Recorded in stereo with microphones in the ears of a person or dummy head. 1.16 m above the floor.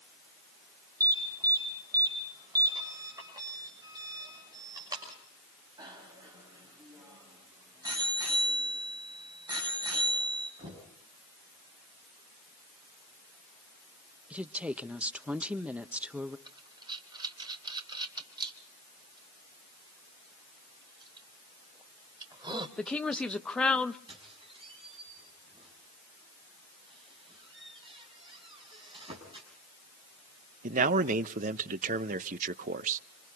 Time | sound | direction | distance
1.0 | an alarm | 20° right (ahead or behind) | 7 m
5.8 | a bicycle bell | 20° right (ahead or behind) | 5.5 m
10.6 | knocking | 30° right (ahead or behind) | 6.5 m
14.3 | a woman speaking | 10° right (ahead or behind) | 0.9 m
16.5 | breathing | 25° right (ahead or behind) | 1.2 m
22.8 | a woman speaking | 10° left (ahead or behind) | 0.9 m
24.1 | a squeak | 25° right (ahead or behind) | 5.5 m
30.6 | a man speaking | 45° right (ahead or behind) | 0.7 m